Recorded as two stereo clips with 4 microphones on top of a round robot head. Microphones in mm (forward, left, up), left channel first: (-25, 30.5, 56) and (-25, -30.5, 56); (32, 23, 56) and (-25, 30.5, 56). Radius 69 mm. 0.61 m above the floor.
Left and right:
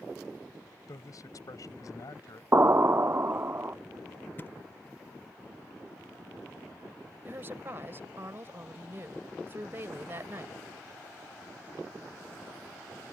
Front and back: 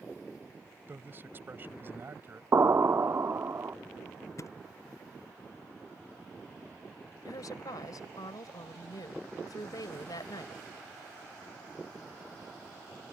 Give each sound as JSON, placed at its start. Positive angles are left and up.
{"t": 0.9, "sound": "a man speaking", "azimuth_deg": 120}
{"t": 2.5, "sound": "an explosion", "azimuth_deg": -140}
{"t": 4.4, "sound": "a thud", "azimuth_deg": 30}
{"t": 7.2, "sound": "a woman speaking", "azimuth_deg": -30}